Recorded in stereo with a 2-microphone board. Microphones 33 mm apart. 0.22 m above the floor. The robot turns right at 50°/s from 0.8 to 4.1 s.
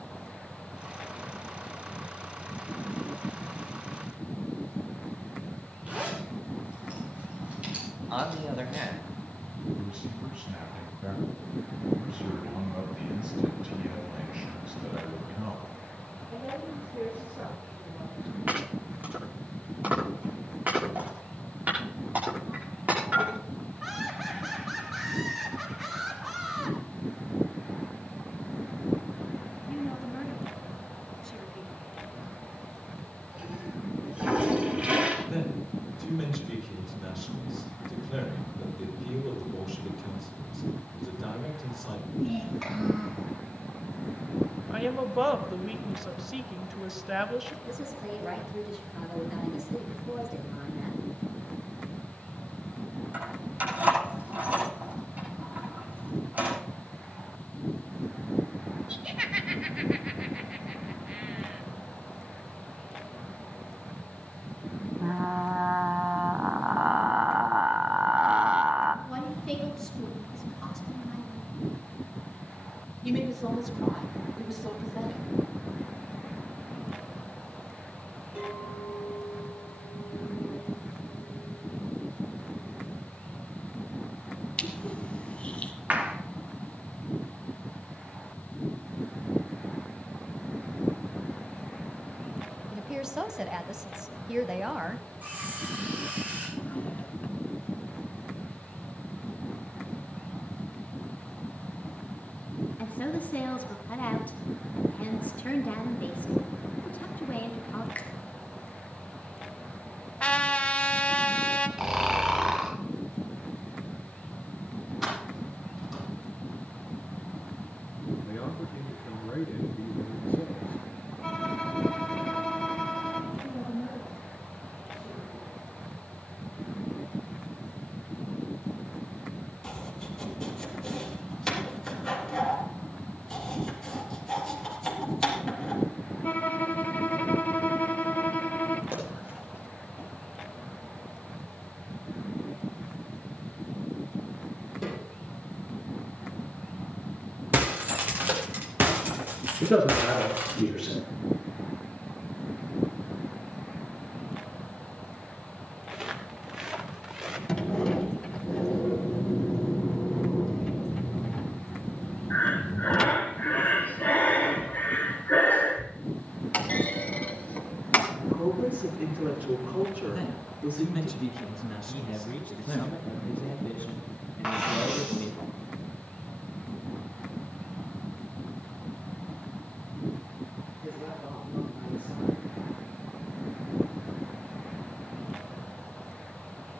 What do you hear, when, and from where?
5.9 s a zipper: 45° right (ahead or behind), 8 m
8.1 s a man speaking: 30° right (ahead or behind), 1.5 m
9.8 s a man speaking: 40° right (ahead or behind), 1.8 m
16.3 s a woman speaking: 60° right (ahead or behind), 9 m
18.5 s chopping: 65° right (ahead or behind), 5.5 m
23.8 s laughter: 20° right (ahead or behind), 2 m
29.7 s a woman speaking: 15° left (ahead or behind), 1.9 m
32.0 s a toilet flushing: 40° right (ahead or behind), 4 m
35.2 s a man speaking: 5° right (ahead or behind), 9 m
42.2 s a child speaking: 5° left (ahead or behind), 7 m
44.7 s a woman speaking: 15° right (ahead or behind), 1.0 m
47.7 s a woman speaking: 20° right (ahead or behind), 4 m
53.1 s keys jangling: 60° right (ahead or behind), 6.5 m
58.9 s laughter: 35° right (ahead or behind), 1.6 m
65.0 s frying: 40° right (ahead or behind), 0.7 m
69.0 s a woman speaking: 10° left (ahead or behind), 5 m
73.0 s a woman speaking: 5° right (ahead or behind), 3.5 m
78.3 s a clink: 50° right (ahead or behind), 9.5 m
84.6 s crushing: 35° left (ahead or behind), 1.6 m
85.9 s a clap: 55° right (ahead or behind), 2.5 m
92.7 s a woman speaking: 25° right (ahead or behind), 1.0 m
95.2 s cutlery clinking: 55° right (ahead or behind), 8.5 m
96.6 s a drawer: 45° left (ahead or behind), 0.6 m
102.8 s a woman speaking: 55° left (ahead or behind), 2.5 m
108.0 s a finger snap: 50° left (ahead or behind), 1.3 m
110.2 s a trumpet: 35° left (ahead or behind), 1.0 m
111.8 s snoring: 20° right (ahead or behind), 1.6 m
115.0 s keys jangling: 5° right (ahead or behind), 6.5 m
118.2 s a man speaking: 65° left (ahead or behind), 2 m
121.2 s a violin: 20° left (ahead or behind), 2.5 m
123.3 s a woman speaking: 15° right (ahead or behind), 5 m
129.6 s chopping: 15° left (ahead or behind), 4 m
136.2 s a violin: 55° left (ahead or behind), 1.0 m
138.9 s a splash: 90° right, 5.5 m
144.8 s a snare drum: 10° right (ahead or behind), 6.5 m
147.5 s breaking glass: 85° right, 4 m
149.6 s a man speaking: 20° right (ahead or behind), 4.5 m
155.9 s footsteps: 25° right (ahead or behind), 1.6 m; by 157.4 s 20° right (ahead or behind), 2.5 m
157.5 s a sliding door: 20° left (ahead or behind), 1.6 m
162.3 s breathing: 65° left (ahead or behind), 2 m
166.5 s a clunk: 50° left (ahead or behind), 1.9 m
168.2 s a woman speaking: 55° right (ahead or behind), 9.5 m
170.1 s a man speaking: 10° left (ahead or behind), 3 m
171.9 s a man speaking: 50° left (ahead or behind), 1.7 m
174.4 s a dropped coin: 30° right (ahead or behind), 9 m
180.8 s a man speaking: 60° right (ahead or behind), 9.5 m